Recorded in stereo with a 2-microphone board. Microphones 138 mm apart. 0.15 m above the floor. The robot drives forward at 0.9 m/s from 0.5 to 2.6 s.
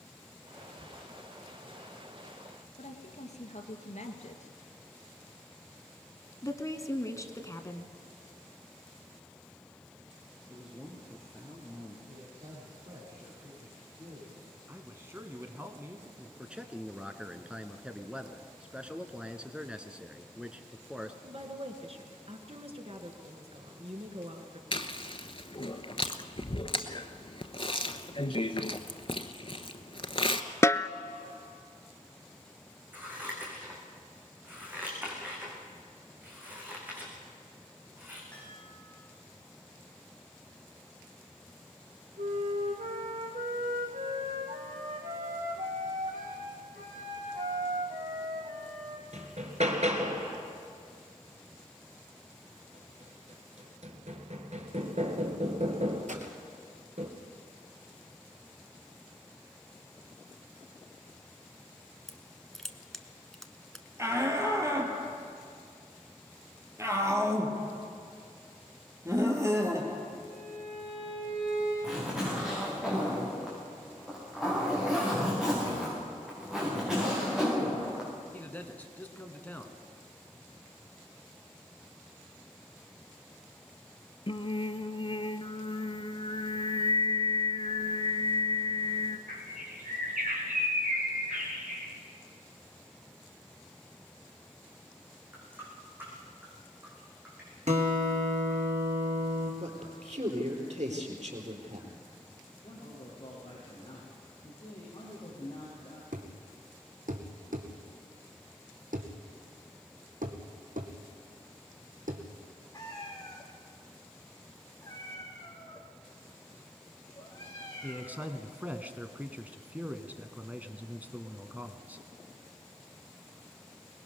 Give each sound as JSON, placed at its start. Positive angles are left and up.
{"t": 0.6, "sound": "whispering", "side_deg": 10, "distance_m": 4.5}
{"t": 2.8, "sound": "a woman speaking", "side_deg": 60, "distance_m": 2.5}
{"t": 6.4, "sound": "a woman speaking", "side_deg": 25, "distance_m": 1.3}
{"t": 10.5, "sound": "a man speaking", "side_deg": -5, "distance_m": 2.5}
{"t": 12.1, "sound": "a man speaking", "side_deg": -45, "distance_m": 7.0}
{"t": 14.7, "sound": "a man speaking", "side_deg": -20, "distance_m": 1.2}
{"t": 16.4, "sound": "a man speaking", "side_deg": -10, "distance_m": 1.4}
{"t": 21.2, "sound": "a woman speaking", "side_deg": -45, "distance_m": 2.0}
{"t": 24.7, "sound": "chewing", "side_deg": 40, "distance_m": 1.0}
{"t": 30.6, "sound": "a snare drum", "side_deg": 20, "distance_m": 0.5}
{"t": 32.9, "sound": "scissors", "side_deg": -10, "distance_m": 5.0}
{"t": 38.3, "sound": "a chime", "side_deg": 10, "distance_m": 9.5}
{"t": 42.2, "sound": "a flute", "side_deg": -70, "distance_m": 3.5}
{"t": 49.1, "sound": "hammering", "side_deg": -55, "distance_m": 2.5}
{"t": 56.1, "sound": "a gunshot", "side_deg": -60, "distance_m": 2.5}
{"t": 62.1, "sound": "crushing", "side_deg": 0, "distance_m": 1.1}
{"t": 64.0, "sound": "a shout", "side_deg": -20, "distance_m": 3.5}
{"t": 70.2, "sound": "a violin", "side_deg": 35, "distance_m": 9.5}
{"t": 71.8, "sound": "a zipper", "side_deg": -5, "distance_m": 7.5}
{"t": 78.3, "sound": "a man speaking", "side_deg": 10, "distance_m": 1.9}
{"t": 84.3, "sound": "singing", "side_deg": 40, "distance_m": 0.8}
{"t": 89.3, "sound": "a bird", "side_deg": -75, "distance_m": 3.5}
{"t": 95.3, "sound": "a running tap", "side_deg": -15, "distance_m": 7.5}
{"t": 97.7, "sound": "a guitar", "side_deg": -55, "distance_m": 3.0}
{"t": 99.6, "sound": "a man speaking", "side_deg": -55, "distance_m": 4.0}
{"t": 102.6, "sound": "a man speaking", "side_deg": 35, "distance_m": 6.0}
{"t": 106.1, "sound": "a thud", "side_deg": -75, "distance_m": 2.0}
{"t": 112.7, "sound": "a cat meowing", "side_deg": 25, "distance_m": 4.0}
{"t": 117.8, "sound": "a man speaking", "side_deg": -10, "distance_m": 1.1}